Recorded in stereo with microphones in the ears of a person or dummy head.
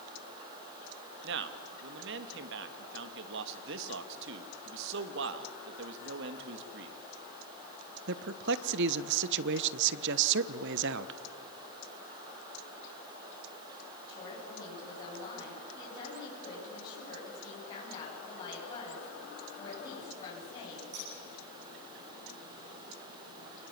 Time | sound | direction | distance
1.2 | a man speaking | 70° right (ahead or behind) | 1.4 m
8.1 | a man speaking | 65° right (ahead or behind) | 0.9 m
14.1 | a woman speaking | 20° left (ahead or behind) | 9.5 m
20.9 | scissors | 55° right (ahead or behind) | 9.5 m